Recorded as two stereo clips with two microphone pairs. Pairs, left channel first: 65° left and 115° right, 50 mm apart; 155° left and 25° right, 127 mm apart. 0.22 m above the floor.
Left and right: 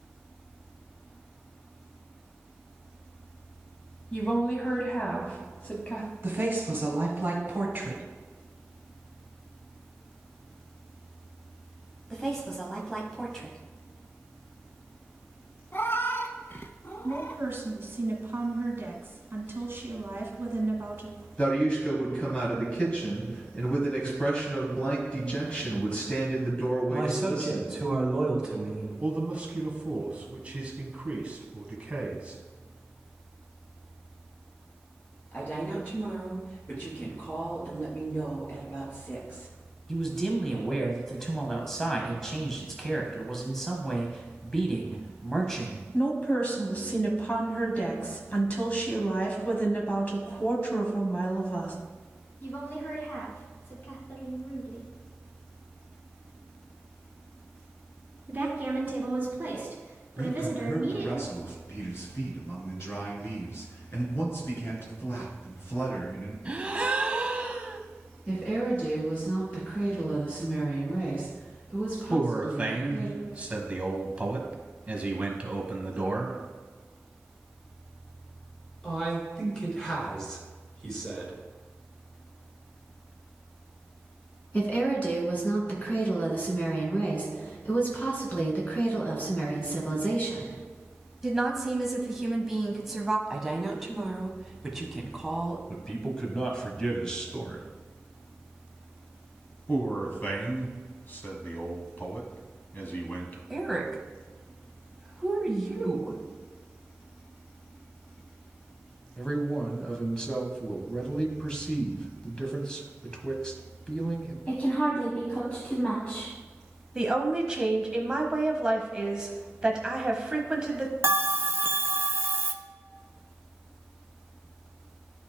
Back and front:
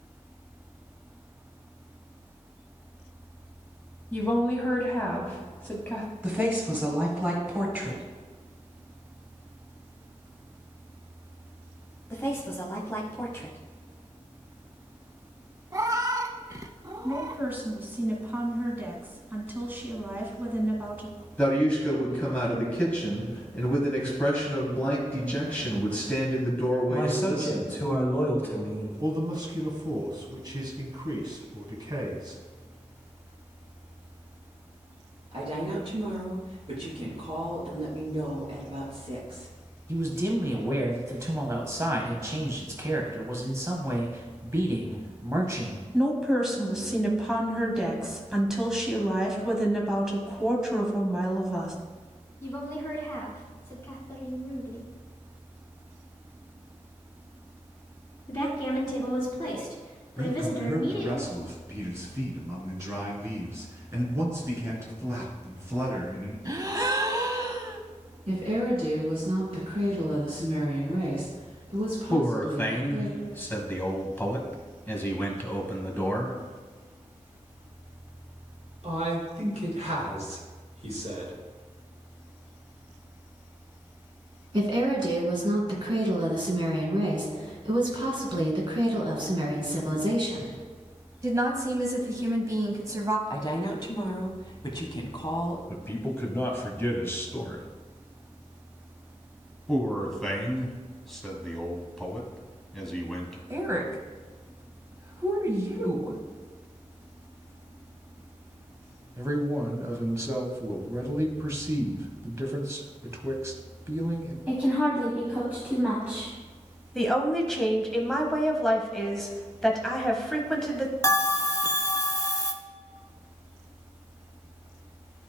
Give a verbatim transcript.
You've only heard half, said Catherine. The face was a lifelike portrait. The face was a lifelike portrait. No person was seen upon her decks until she arrived within about a... Dariushka would come out of the kitchen and with an expression of blank dejection would stand in the doorway. My subjects who are loyal to me. Or the muscular force which is increased or decays. I dine out tomorrow, but you can call and let me know at about six. He was dimly aware that the tumult outside had changed its character, was in some way beating, marching. No person was seen upon her decks until she arrived within about a quarter of a mile of us. You've only heard half, said Catherine rudely. The backgammon table was placed. The visitor heard immediately the rustle of Peter's feet among the dry leaves, and at once began to flap and flutter in an... If Eridir was not the cradle of the Sumerian race, it was possible... Poor thing, said the old poet, as he went to open the door. I think it has, he said. If Eridir was not the cradle of the Sumerian race, it was possibly the cradle of Sumerian civilization. It did not seem as if a human being could survive. I dine out tomorrow, but you can call... The people could not forget his story. Poor thing, said the old poet, as he went. Eric, who are you? Every one of himself will readily perceive the difference betwixt feeling and... It can hardly be coached too much. The only change in my way of life is that I have frequented the...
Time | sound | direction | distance
4.1 | a woman speaking | 90° left | 1.1 m
6.2 | a woman speaking | 105° right | 1.9 m
12.1 | a woman speaking | 130° left | 1.0 m
15.7 | a cat meowing | 35° left | 0.5 m
17.0 | a woman speaking | 100° right | 1.6 m
21.4 | a man speaking | 90° left | 1.6 m
26.9 | a man speaking | 165° right | 1.5 m
29.0 | a man speaking | 65° right | 1.8 m
35.3 | a woman speaking | 15° left | 3.5 m
39.9 | a man speaking | 5° right | 1.0 m
45.9 | a woman speaking | 55° left | 1.4 m
52.4 | a woman speaking | 85° left | 2.5 m
58.3 | a woman speaking | 150° right | 2.5 m
60.2 | a man speaking | 40° left | 2.5 m
66.5 | a gasp | 65° right | 0.6 m
68.3 | a woman speaking | 10° left | 2.5 m
72.1 | a man speaking | 150° right | 1.2 m
78.8 | a man speaking | 5° right | 3.5 m
84.5 | a woman speaking | 15° left | 2 m
91.2 | a woman speaking | 35° right | 1.2 m
93.3 | a woman speaking | 165° left | 1.2 m
95.7 | a man speaking | 115° left | 1.1 m
99.7 | a man speaking | 65° left | 1.5 m
103.5 | a woman speaking | 20° right | 1.2 m
109.2 | a man speaking | 10° left | 1.0 m
114.5 | a woman speaking | 40° left | 1.6 m
117.0 | a woman speaking | 125° right | 1.0 m
121.0 | a bell | 145° right | 0.5 m